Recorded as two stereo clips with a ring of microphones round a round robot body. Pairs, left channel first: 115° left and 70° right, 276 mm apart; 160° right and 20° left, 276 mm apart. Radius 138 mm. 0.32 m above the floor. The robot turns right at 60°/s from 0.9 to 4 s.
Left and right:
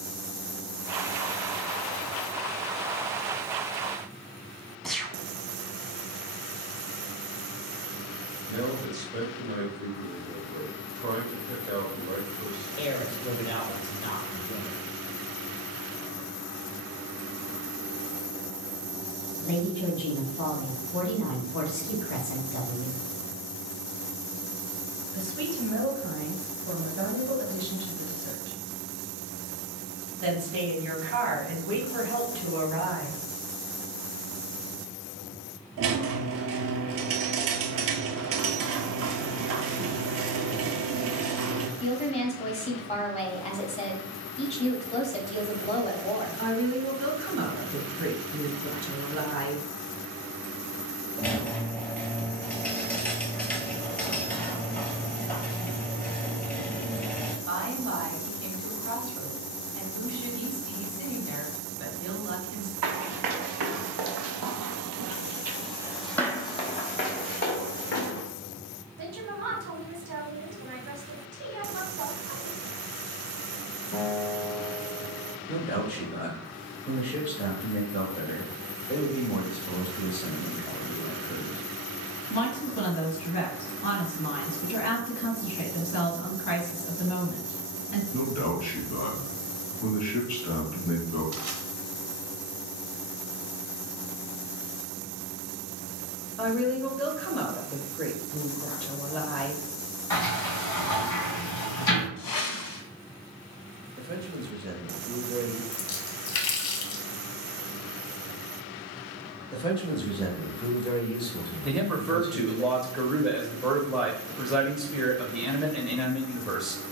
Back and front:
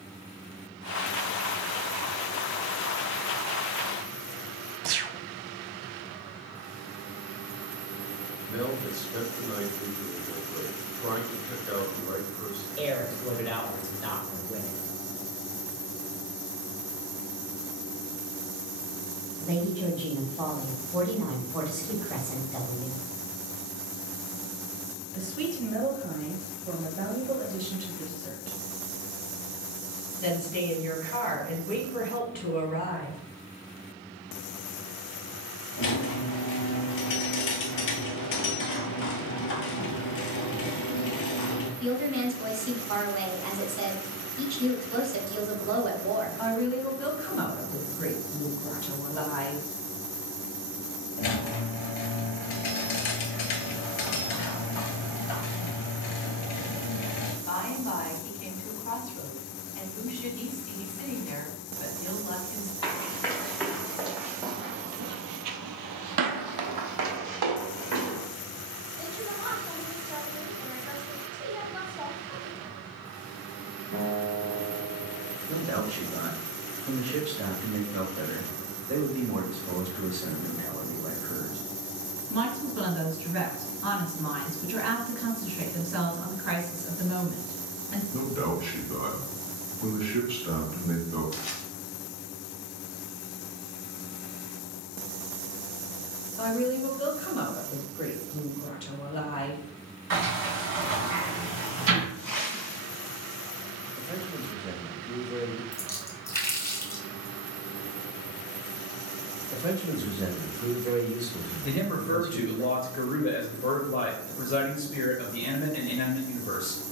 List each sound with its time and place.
4.8 s a gunshot: 25° left, 0.5 m
8.5 s a man speaking: 40° right, 1.5 m
12.8 s a man speaking: 115° left, 1.0 m
19.4 s a woman speaking: 105° left, 1.7 m
25.1 s a woman speaking: 30° right, 1.5 m
30.2 s a woman speaking: 105° right, 2 m
35.8 s a squeak: 110° right, 0.8 m
41.8 s a woman speaking: 50° left, 1.3 m
46.4 s a woman speaking: 75° right, 2.5 m
51.2 s a squeak: 160° right, 0.7 m
57.5 s a woman speaking: 100° right, 2.0 m
62.8 s running footsteps: 80° right, 1.6 m; by 68.3 s 60° left, 1.7 m
69.0 s a woman speaking: 60° right, 2.5 m
73.9 s a guitar: 75° left, 1.8 m
75.5 s a man speaking: 75° left, 1.3 m
82.3 s a woman speaking: 50° left, 2.0 m
88.1 s a man speaking: 95° left, 1.5 m
91.3 s crushing: 95° right, 2.0 m
96.4 s a woman speaking: 170° right, 1.2 m
100.1 s a sliding door: 40° left, 1.9 m
102.2 s a whoosh: 120° left, 1.2 m
104.0 s a man speaking: 45° right, 1.0 m
105.7 s a splash: 120° left, 1.2 m
109.5 s a man speaking: 80° left, 1.0 m
111.7 s a man speaking: 155° right, 1.0 m